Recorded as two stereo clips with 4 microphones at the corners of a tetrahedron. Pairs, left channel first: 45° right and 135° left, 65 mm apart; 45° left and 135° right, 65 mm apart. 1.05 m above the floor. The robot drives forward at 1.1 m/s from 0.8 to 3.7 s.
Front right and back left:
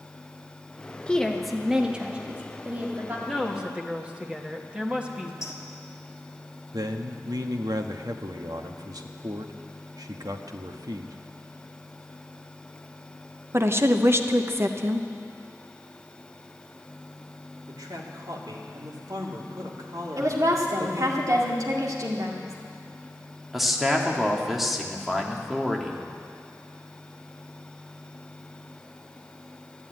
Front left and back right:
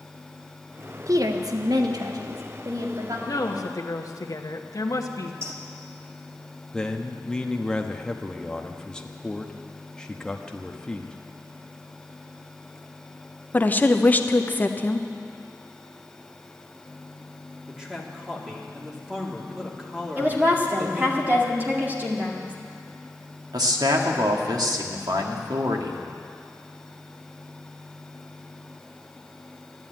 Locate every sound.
1.1 s a woman speaking: 115° right, 1.0 m; by 3.2 s 165° right, 3 m
3.3 s a woman speaking: 45° left, 1.5 m; by 5.3 s 65° left, 1.2 m
5.4 s a bird: 85° right, 1.5 m
6.7 s a man speaking: 125° left, 1.2 m
13.5 s a woman speaking: 100° left, 0.9 m
17.7 s a man speaking: 145° left, 2.5 m
20.2 s a woman speaking: 165° left, 2 m
23.5 s a man speaking: 140° right, 1.8 m